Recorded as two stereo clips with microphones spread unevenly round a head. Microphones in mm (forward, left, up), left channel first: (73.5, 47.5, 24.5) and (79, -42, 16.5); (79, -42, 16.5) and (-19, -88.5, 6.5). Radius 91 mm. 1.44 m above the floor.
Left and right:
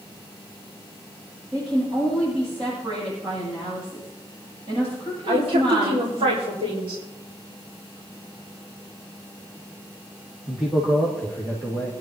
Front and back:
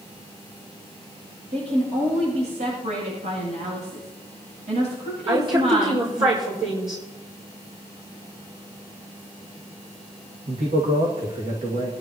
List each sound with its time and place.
1.5 s a woman speaking: 150° right, 9.5 m
5.3 s a woman speaking: 110° right, 5 m
10.5 s a man speaking: 170° right, 2 m